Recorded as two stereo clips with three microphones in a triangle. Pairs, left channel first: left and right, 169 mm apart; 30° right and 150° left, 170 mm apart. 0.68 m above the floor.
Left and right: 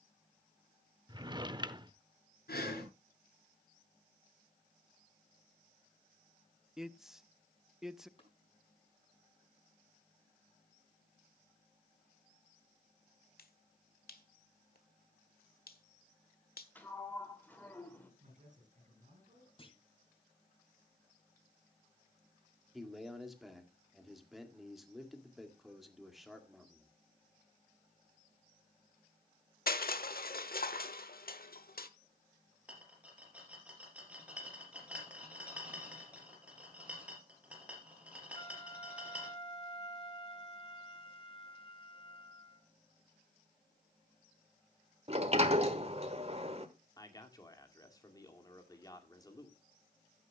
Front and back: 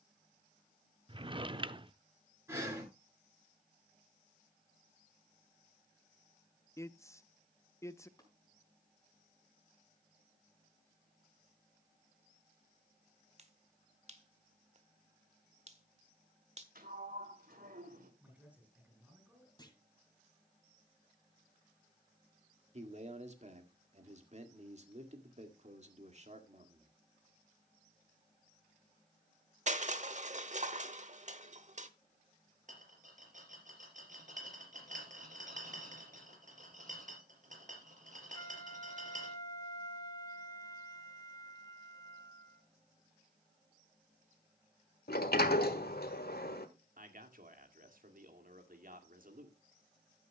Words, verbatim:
It's it's He lay on his back, and his bent knees lifted the bedclothes into a sharp mountain. I got your address from the owner of the yacht Resolute.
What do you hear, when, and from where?
1.1 s a drawer: 150° right, 0.6 m
2.5 s breathing: 75° left, 7 m
6.8 s a man speaking: 5° right, 0.6 m
8.2 s tapping: 35° left, 5.5 m
13.4 s a finger snap: 105° left, 1.4 m
16.8 s a sliding door: 170° left, 2.5 m
18.2 s a man speaking: 130° right, 9.5 m
19.6 s a clunk: 35° left, 2 m
22.7 s a man speaking: straight behind, 1.8 m
29.7 s crushing: 110° left, 0.9 m
32.7 s a rattle: 170° right, 4 m
38.3 s a flute: 35° left, 2 m
45.1 s a sliding door: 40° right, 1.5 m
47.0 s a man speaking: 155° left, 2.0 m